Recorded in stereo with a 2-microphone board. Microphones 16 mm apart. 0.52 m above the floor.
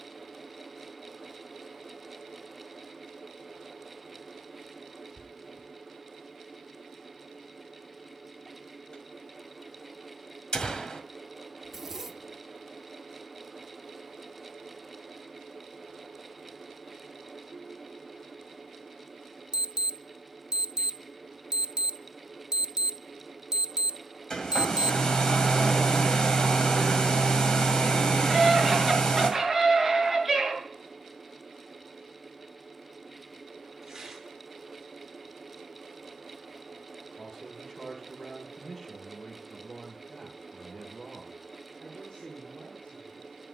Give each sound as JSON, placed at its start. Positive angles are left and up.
{"t": 5.2, "sound": "a door slam", "side_deg": 55, "distance_m": 1.8}
{"t": 11.6, "sound": "a zipper", "side_deg": -15, "distance_m": 0.7}
{"t": 17.5, "sound": "a ringtone", "side_deg": 70, "distance_m": 2.5}
{"t": 19.5, "sound": "an alarm", "side_deg": -45, "distance_m": 0.6}
{"t": 24.3, "sound": "a hair dryer", "side_deg": 50, "distance_m": 2.5}
{"t": 28.3, "sound": "a scream", "side_deg": 0, "distance_m": 6.5}
{"t": 33.8, "sound": "tearing paper", "side_deg": -15, "distance_m": 6.0}
{"t": 37.2, "sound": "a man speaking", "side_deg": 35, "distance_m": 1.8}
{"t": 41.8, "sound": "a man speaking", "side_deg": 75, "distance_m": 4.0}